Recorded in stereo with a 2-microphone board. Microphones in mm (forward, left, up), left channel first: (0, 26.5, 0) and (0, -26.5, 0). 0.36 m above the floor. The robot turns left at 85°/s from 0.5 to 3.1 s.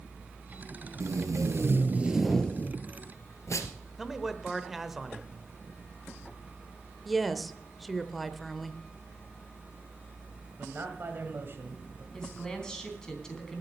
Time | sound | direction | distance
1.0 | tape being pulled | 75° right | 1.7 m
4.0 | a man speaking | 5° right (ahead or behind) | 1.0 m
7.0 | a woman speaking | centre (ahead or behind) | 0.9 m
10.6 | a man speaking | 40° right (ahead or behind) | 1.8 m
12.1 | a woman speaking | 15° left (ahead or behind) | 3.5 m